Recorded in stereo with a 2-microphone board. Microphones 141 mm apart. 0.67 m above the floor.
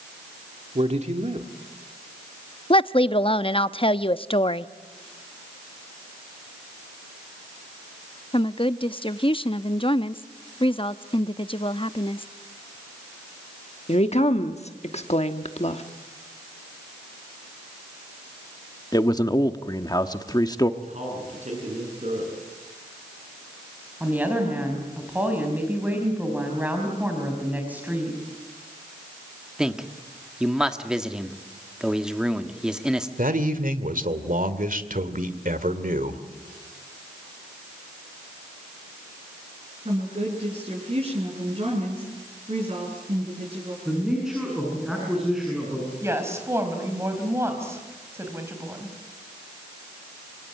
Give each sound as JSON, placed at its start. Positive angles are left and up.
{"t": 0.8, "sound": "a man speaking", "side_deg": -50, "distance_m": 1.6}
{"t": 2.7, "sound": "a woman speaking", "side_deg": 40, "distance_m": 0.6}
{"t": 8.3, "sound": "a woman speaking", "side_deg": 40, "distance_m": 0.7}
{"t": 13.9, "sound": "a woman speaking", "side_deg": 50, "distance_m": 1.3}
{"t": 18.9, "sound": "a man speaking", "side_deg": 25, "distance_m": 1.0}
{"t": 20.8, "sound": "a man speaking", "side_deg": -55, "distance_m": 8.0}
{"t": 24.0, "sound": "a woman speaking", "side_deg": -10, "distance_m": 5.0}
{"t": 29.6, "sound": "a man speaking", "side_deg": -5, "distance_m": 1.3}
{"t": 33.2, "sound": "a man speaking", "side_deg": -70, "distance_m": 2.0}
{"t": 39.9, "sound": "a woman speaking", "side_deg": -40, "distance_m": 6.5}
{"t": 43.9, "sound": "a man speaking", "side_deg": -5, "distance_m": 7.5}
{"t": 46.0, "sound": "a woman speaking", "side_deg": -20, "distance_m": 5.0}